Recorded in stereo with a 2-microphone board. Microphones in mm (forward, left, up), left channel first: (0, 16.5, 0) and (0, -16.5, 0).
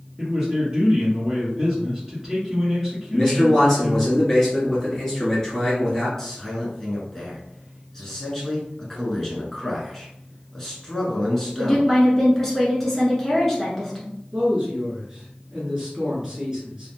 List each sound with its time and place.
0.2 s a man speaking: 5° right (ahead or behind), 1.4 m
3.1 s a man speaking: 15° left (ahead or behind), 1.4 m
6.2 s a man speaking: 10° left (ahead or behind), 1.1 m
11.6 s a woman speaking: 10° left (ahead or behind), 1.1 m
14.3 s a man speaking: 15° right (ahead or behind), 1.5 m